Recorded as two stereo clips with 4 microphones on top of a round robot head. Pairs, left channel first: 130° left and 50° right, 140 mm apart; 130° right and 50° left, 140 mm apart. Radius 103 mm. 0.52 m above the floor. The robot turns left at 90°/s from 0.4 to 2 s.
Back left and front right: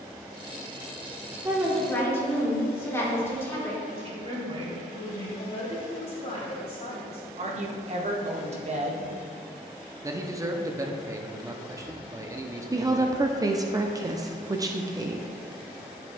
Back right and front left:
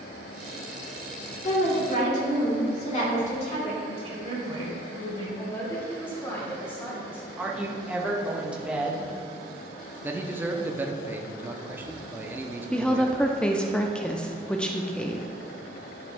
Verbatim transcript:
There was a bright moon, so that Mister Tabard could take a good word, and give the motive for the slide of the silence. Aren't you ever going to bed? That he deserved a better fate was not questioned by any reason. He held up her face for a kiss, which she gave.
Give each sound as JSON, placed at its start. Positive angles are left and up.
{"t": 1.4, "sound": "a woman speaking", "azimuth_deg": -110, "distance_m": 2.5}
{"t": 3.9, "sound": "a woman speaking", "azimuth_deg": 0, "distance_m": 2.5}
{"t": 5.4, "sound": "a man speaking", "azimuth_deg": 160, "distance_m": 1.9}
{"t": 7.4, "sound": "a woman speaking", "azimuth_deg": -30, "distance_m": 1.4}
{"t": 10.0, "sound": "a man speaking", "azimuth_deg": -10, "distance_m": 0.7}
{"t": 12.7, "sound": "a woman speaking", "azimuth_deg": -55, "distance_m": 0.6}